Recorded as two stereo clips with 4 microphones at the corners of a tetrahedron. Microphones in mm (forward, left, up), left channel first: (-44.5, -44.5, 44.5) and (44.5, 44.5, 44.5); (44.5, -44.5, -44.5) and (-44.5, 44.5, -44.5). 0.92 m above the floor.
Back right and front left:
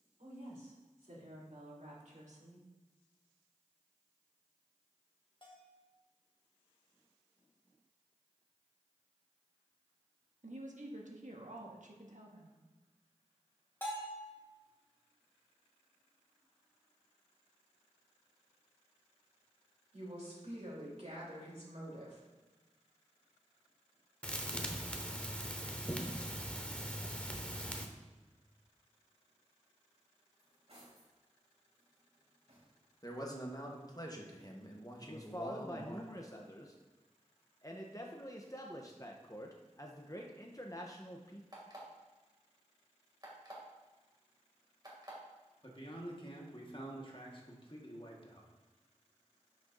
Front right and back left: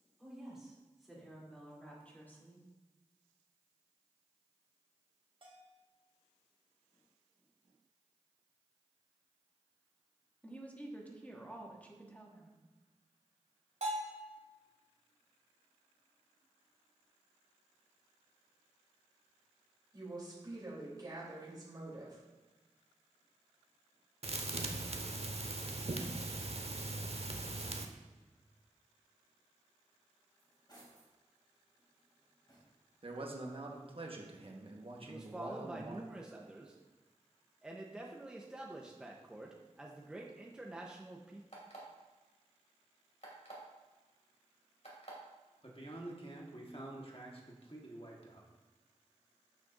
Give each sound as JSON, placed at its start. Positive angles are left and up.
{"t": 0.2, "sound": "a woman speaking", "azimuth_deg": 50, "distance_m": 3.5}
{"t": 5.4, "sound": "a bell", "azimuth_deg": 175, "distance_m": 1.3}
{"t": 10.4, "sound": "a woman speaking", "azimuth_deg": 35, "distance_m": 1.3}
{"t": 13.8, "sound": "a bell", "azimuth_deg": 150, "distance_m": 2.5}
{"t": 19.9, "sound": "a woman speaking", "azimuth_deg": 80, "distance_m": 3.0}
{"t": 24.2, "sound": "a thud", "azimuth_deg": 145, "distance_m": 0.8}
{"t": 30.4, "sound": "cutlery clinking", "azimuth_deg": 10, "distance_m": 2.5}
{"t": 33.0, "sound": "a man speaking", "azimuth_deg": 170, "distance_m": 1.1}
{"t": 35.0, "sound": "a man speaking", "azimuth_deg": -150, "distance_m": 0.7}
{"t": 41.5, "sound": "an alarm clock", "azimuth_deg": -15, "distance_m": 2.5}
{"t": 45.6, "sound": "a man speaking", "azimuth_deg": -85, "distance_m": 1.4}